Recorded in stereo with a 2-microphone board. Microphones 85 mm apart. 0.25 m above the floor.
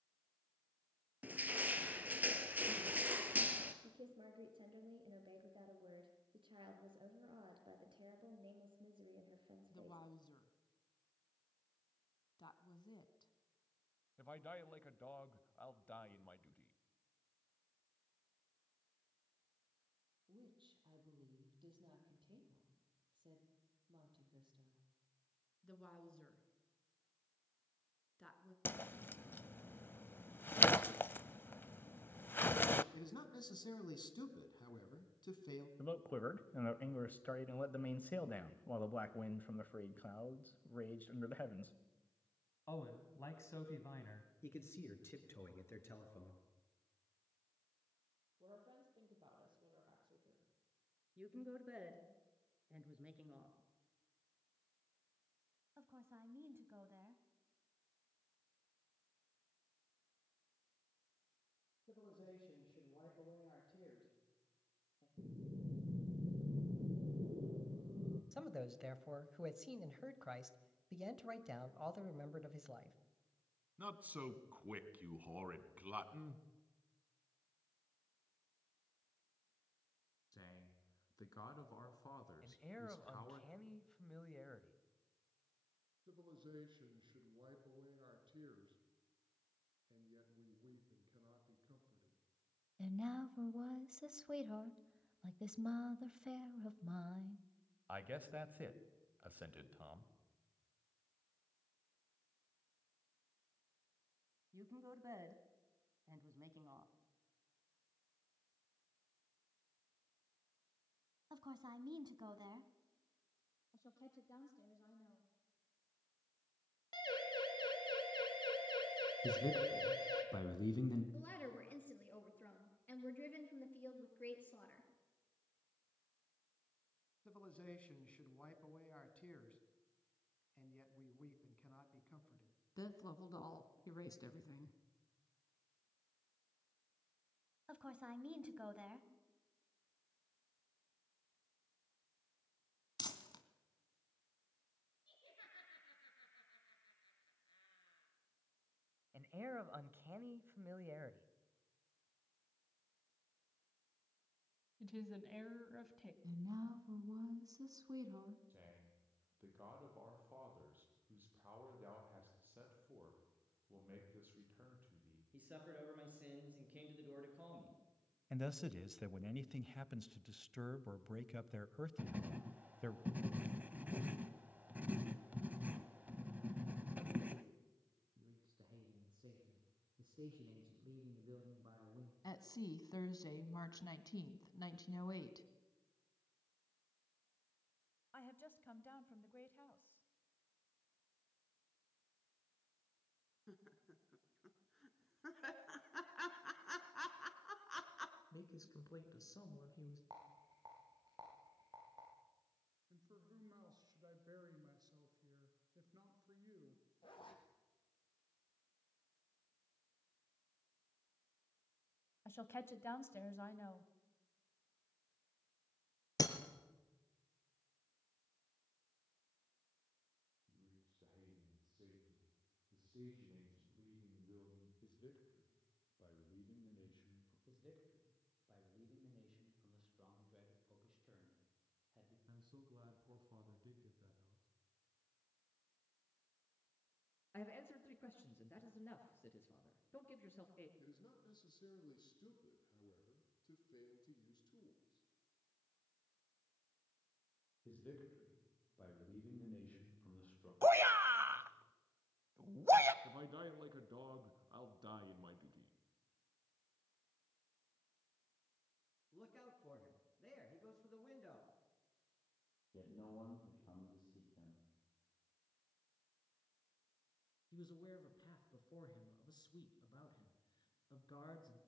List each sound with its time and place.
1.2 s crushing: 20° right (ahead or behind), 2 m
3.8 s a woman speaking: 75° right (ahead or behind), 5 m
9.7 s a woman speaking: 60° left (ahead or behind), 1.9 m
14.2 s a man speaking: 20° left (ahead or behind), 1.1 m
20.3 s a woman speaking: 70° right (ahead or behind), 7 m
25.6 s a woman speaking: 10° left (ahead or behind), 4 m
28.6 s a whoosh: 25° left (ahead or behind), 0.5 m
32.9 s a man speaking: 60° left (ahead or behind), 3 m
35.8 s a man speaking: 20° left (ahead or behind), 1.0 m
42.7 s a man speaking: 35° left (ahead or behind), 2 m
44.4 s a man speaking: 30° left (ahead or behind), 4 m
48.4 s a woman speaking: 70° right (ahead or behind), 6.5 m
51.2 s a woman speaking: 15° right (ahead or behind), 3.5 m
55.8 s a woman speaking: 30° right (ahead or behind), 1.5 m
61.9 s a man speaking: 70° left (ahead or behind), 8 m
65.2 s breathing: 60° right (ahead or behind), 2.5 m
68.3 s a man speaking: 5° right (ahead or behind), 1.5 m
73.8 s a man speaking: 20° right (ahead or behind), 1.9 m
80.3 s a man speaking: 45° left (ahead or behind), 2.5 m
82.4 s a man speaking: 5° left (ahead or behind), 1.4 m
86.1 s a man speaking: 70° right (ahead or behind), 4.5 m
92.8 s a woman speaking: 10° right (ahead or behind), 1.1 m
97.9 s a man speaking: 20° right (ahead or behind), 1.6 m
104.5 s a woman speaking: 35° right (ahead or behind), 2 m
111.3 s a woman speaking: 55° right (ahead or behind), 1.6 m
113.7 s a woman speaking: 45° left (ahead or behind), 7.5 m
116.9 s a siren: 60° left (ahead or behind), 3 m; by 120.2 s 55° left (ahead or behind), 2.5 m
119.2 s a man speaking: 55° left (ahead or behind), 2.5 m
121.1 s a woman speaking: 20° left (ahead or behind), 5.5 m
127.2 s a man speaking: 15° left (ahead or behind), 2.5 m
132.8 s a woman speaking: 45° left (ahead or behind), 2 m
137.7 s a woman speaking: 15° right (ahead or behind), 1.9 m
143.0 s crumpling: 55° left (ahead or behind), 1.6 m
145.1 s laughter: 65° left (ahead or behind), 4 m
149.1 s a man speaking: 25° right (ahead or behind), 1.0 m
154.8 s a woman speaking: centre (ahead or behind), 1.7 m
156.2 s a woman speaking: 45° right (ahead or behind), 2.5 m
158.5 s a man speaking: 20° right (ahead or behind), 8 m
165.3 s a man speaking: 20° right (ahead or behind), 6 m
168.3 s a man speaking: 5° right (ahead or behind), 1.0 m
172.0 s writing: 20° right (ahead or behind), 1.2 m
178.2 s a man speaking: 70° right (ahead or behind), 4 m
182.2 s a woman speaking: 50° left (ahead or behind), 1.8 m
188.1 s a woman speaking: 25° left (ahead or behind), 1.4 m
193.5 s laughter: centre (ahead or behind), 2.5 m
198.3 s a woman speaking: 45° left (ahead or behind), 3.5 m
200.1 s a rattle: 55° right (ahead or behind), 9.5 m
202.9 s a man speaking: 50° right (ahead or behind), 4.5 m
207.0 s a zipper: 85° left, 3.5 m
212.2 s a woman speaking: 30° left (ahead or behind), 1.6 m
216.2 s breaking glass: 45° left (ahead or behind), 2.5 m
220.5 s a man speaking: 60° right (ahead or behind), 8.5 m
224.8 s a man speaking: 65° left (ahead or behind), 6 m
227.5 s a man speaking: 10° right (ahead or behind), 9 m
232.3 s a man speaking: 65° right (ahead or behind), 3.5 m
237.3 s a man speaking: 25° left (ahead or behind), 4 m
240.8 s a man speaking: 60° left (ahead or behind), 5.5 m
247.7 s a man speaking: 15° left (ahead or behind), 9.5 m
250.6 s a shout: 30° right (ahead or behind), 1.1 m
253.0 s a man speaking: 65° right (ahead or behind), 2.5 m
259.1 s a man speaking: 10° left (ahead or behind), 4 m
262.7 s a man speaking: 50° left (ahead or behind), 7 m
267.5 s a man speaking: 55° left (ahead or behind), 4 m